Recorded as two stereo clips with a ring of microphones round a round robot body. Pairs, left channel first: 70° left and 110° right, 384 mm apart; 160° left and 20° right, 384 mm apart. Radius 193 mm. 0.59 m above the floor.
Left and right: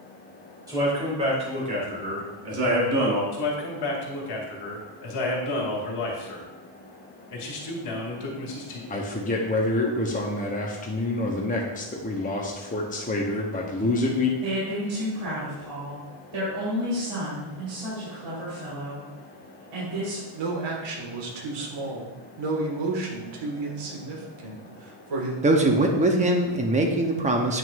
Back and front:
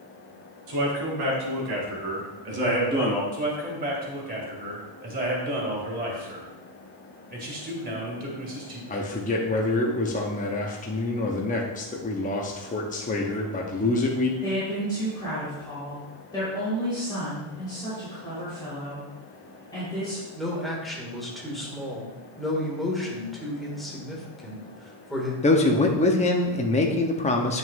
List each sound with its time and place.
0.7 s a man speaking: 35° right, 3.5 m; by 3.2 s 115° right, 1.6 m
3.3 s a man speaking: 45° left, 2 m
8.9 s a man speaking: 110° left, 0.7 m
14.4 s a woman speaking: 125° right, 3 m
20.4 s a man speaking: 115° right, 1.8 m
25.4 s a man speaking: 155° right, 0.7 m